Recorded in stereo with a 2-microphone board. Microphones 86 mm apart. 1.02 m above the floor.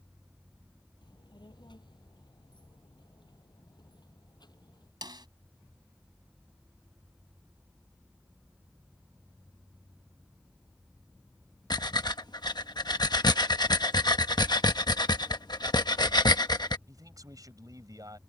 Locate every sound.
1.0 s a child speaking: 60° left (ahead or behind); by 4.9 s 55° left (ahead or behind)
5.0 s a snare drum: 55° right (ahead or behind)
11.7 s breathing: 55° left (ahead or behind)
16.9 s a man speaking: 45° right (ahead or behind)